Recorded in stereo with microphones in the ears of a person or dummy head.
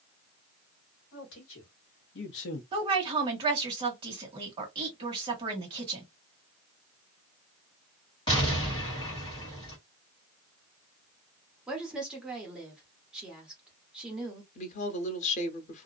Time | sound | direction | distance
1.1 | a man speaking | 70° left (ahead or behind) | 1.7 m
2.7 | a woman speaking | 30° right (ahead or behind) | 1.3 m
8.3 | an explosion | 20° left (ahead or behind) | 1.4 m
11.7 | a woman speaking | 10° right (ahead or behind) | 1.1 m
14.6 | a woman speaking | 45° left (ahead or behind) | 0.9 m